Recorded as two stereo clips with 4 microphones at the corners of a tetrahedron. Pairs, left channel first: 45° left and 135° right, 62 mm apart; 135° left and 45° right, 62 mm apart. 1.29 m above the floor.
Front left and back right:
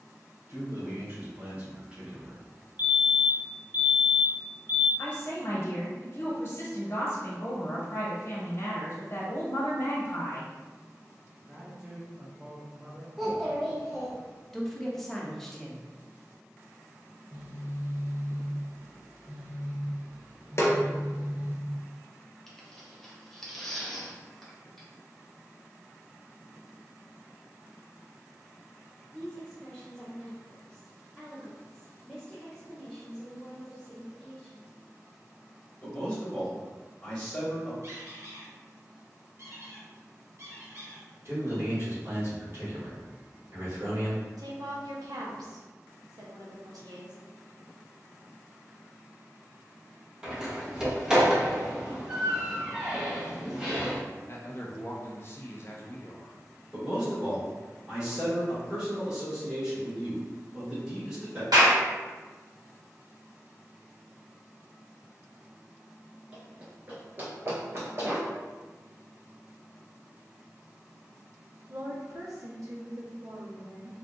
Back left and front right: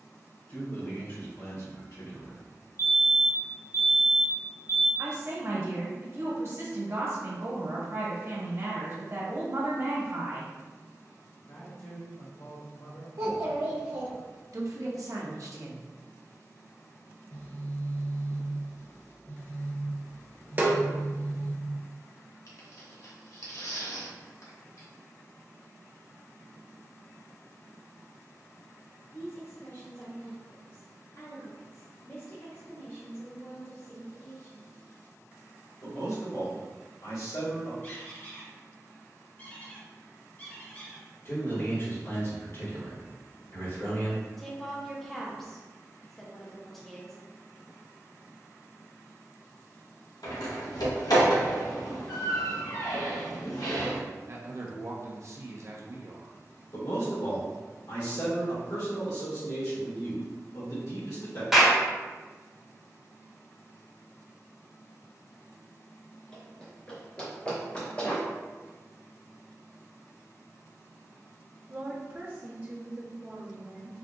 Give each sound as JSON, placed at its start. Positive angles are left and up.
{"t": 0.5, "sound": "a man speaking", "azimuth_deg": -170, "distance_m": 1.8}
{"t": 2.8, "sound": "a fire alarm", "azimuth_deg": -85, "distance_m": 1.5}
{"t": 5.0, "sound": "a woman speaking", "azimuth_deg": 0, "distance_m": 1.2}
{"t": 11.4, "sound": "a man speaking", "azimuth_deg": 150, "distance_m": 0.9}
{"t": 13.2, "sound": "a child speaking", "azimuth_deg": -45, "distance_m": 0.5}
{"t": 14.5, "sound": "a woman speaking", "azimuth_deg": -40, "distance_m": 0.8}
{"t": 17.3, "sound": "a phone buzzing", "azimuth_deg": 165, "distance_m": 1.8}
{"t": 20.6, "sound": "a snare drum", "azimuth_deg": 10, "distance_m": 0.7}
{"t": 22.5, "sound": "tearing paper", "azimuth_deg": 130, "distance_m": 0.7}
{"t": 29.1, "sound": "a woman speaking", "azimuth_deg": 135, "distance_m": 1.4}
{"t": 35.8, "sound": "a man speaking", "azimuth_deg": 125, "distance_m": 1.8}
{"t": 37.8, "sound": "a squeak", "azimuth_deg": -170, "distance_m": 1.0}
{"t": 41.2, "sound": "a man speaking", "azimuth_deg": 180, "distance_m": 1.8}
{"t": 44.4, "sound": "a woman speaking", "azimuth_deg": -135, "distance_m": 0.8}
{"t": 50.2, "sound": "a door slam", "azimuth_deg": 145, "distance_m": 0.9}
{"t": 54.3, "sound": "a man speaking", "azimuth_deg": -5, "distance_m": 0.5}
{"t": 56.7, "sound": "a man speaking", "azimuth_deg": 150, "distance_m": 1.9}
{"t": 61.5, "sound": "a clap", "azimuth_deg": -130, "distance_m": 0.9}
{"t": 66.3, "sound": "running footsteps", "azimuth_deg": -170, "distance_m": 1.3}
{"t": 71.7, "sound": "a woman speaking", "azimuth_deg": -105, "distance_m": 1.0}